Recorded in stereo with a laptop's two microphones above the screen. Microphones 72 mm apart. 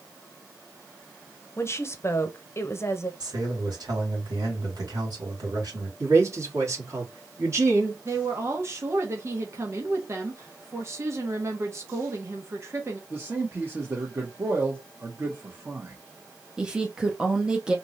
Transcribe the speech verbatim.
When she spoke, it was as if Sailor was telling of the end of the council at the Russian. He raised his voice and called, Eugene! They were all sure that he had come in with them, for Susan remembered scolding him for tripping. The same pieces that are good broiled are good for frying. If he could only get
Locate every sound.
1.6 s a woman speaking: 40° left (ahead or behind), 0.8 m
3.2 s a man speaking: 70° right (ahead or behind), 2.5 m
6.0 s a man speaking: 45° right (ahead or behind), 1.6 m
8.1 s a woman speaking: 40° right (ahead or behind), 1.2 m
13.1 s a man speaking: 35° right (ahead or behind), 1.3 m
16.6 s a woman speaking: 10° right (ahead or behind), 0.7 m